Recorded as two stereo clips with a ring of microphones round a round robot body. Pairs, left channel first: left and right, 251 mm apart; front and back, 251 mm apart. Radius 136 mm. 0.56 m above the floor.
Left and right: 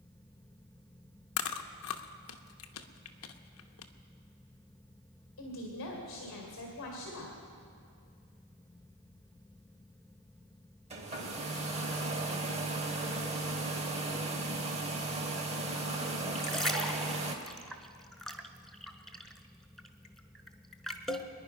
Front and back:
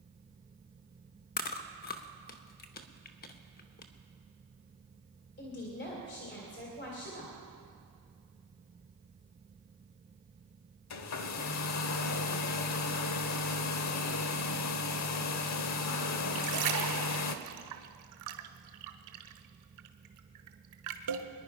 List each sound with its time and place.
1.4 s chewing: 55° left, 0.7 m
5.4 s a woman speaking: 50° left, 2.5 m
10.9 s a hair dryer: 20° right, 0.9 m
16.4 s a splash: straight behind, 1.3 m